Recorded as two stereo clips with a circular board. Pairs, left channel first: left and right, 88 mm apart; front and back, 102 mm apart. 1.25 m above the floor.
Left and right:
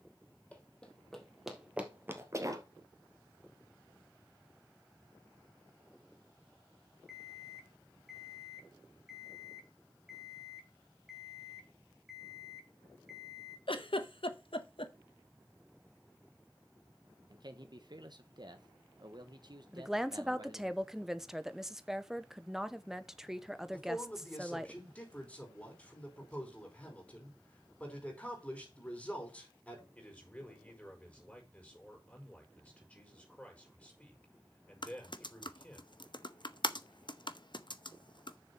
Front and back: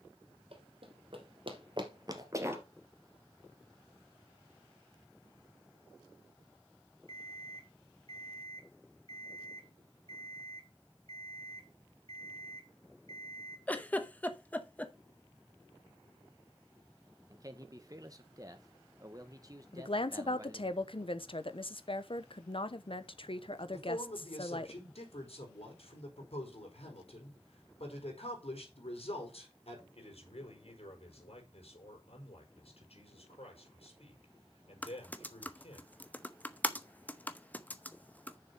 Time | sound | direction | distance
0.5 | running footsteps | 165° left | 3 m
7.1 | an alarm clock | 175° right | 1.7 m
13.7 | a giggle | 75° left | 1.0 m
17.3 | a man speaking | 125° right | 0.9 m
19.7 | a woman speaking | 5° right | 0.9 m
23.7 | a man speaking | 15° left | 5 m
29.9 | a man speaking | 15° left | 4.5 m
34.8 | typing on a keyboard | 75° left | 0.7 m